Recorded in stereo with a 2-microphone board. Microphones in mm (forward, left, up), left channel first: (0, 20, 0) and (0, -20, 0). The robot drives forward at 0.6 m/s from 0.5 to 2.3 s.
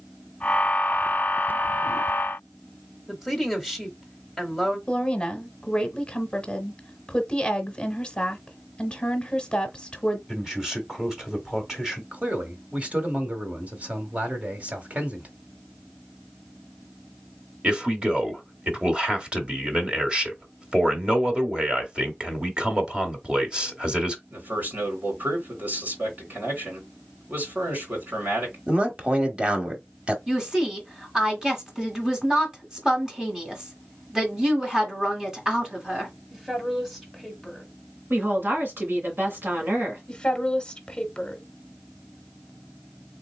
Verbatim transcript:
The bleating of sheep and low. Florina, greatly comforted, put the eggs in her sack and turned her steps toward. Didn't you sit close to the partition? Clearly, we stood among the ruins of some latter-day South Kensington. If we go, it will have to be in an airship, for in no other way, I think, can we come upon the place, as it is. The first notable proof of the suspected connection was furnished with dramatic. The mud pointed downward. You see, I guessed that it was not spontaneous, that you had wrung it out of her. The Federalist paper. We hold ours to be the best on earth. The Federalist paper.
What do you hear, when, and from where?
3.1 s a woman speaking: 5° right (ahead or behind), 1.3 m
4.9 s a woman speaking: 25° left (ahead or behind), 0.9 m
10.3 s a man speaking: 10° right (ahead or behind), 1.6 m
12.1 s a man speaking: 35° right (ahead or behind), 1.2 m
17.6 s a man speaking: 25° right (ahead or behind), 1.0 m
24.3 s a man speaking: 45° right (ahead or behind), 3 m
28.7 s a man speaking: 25° right (ahead or behind), 1.1 m
30.3 s a woman speaking: 15° right (ahead or behind), 1.5 m
36.3 s a woman speaking: 5° right (ahead or behind), 1.8 m
38.1 s a woman speaking: 60° right (ahead or behind), 2 m
40.1 s a woman speaking: 25° left (ahead or behind), 0.9 m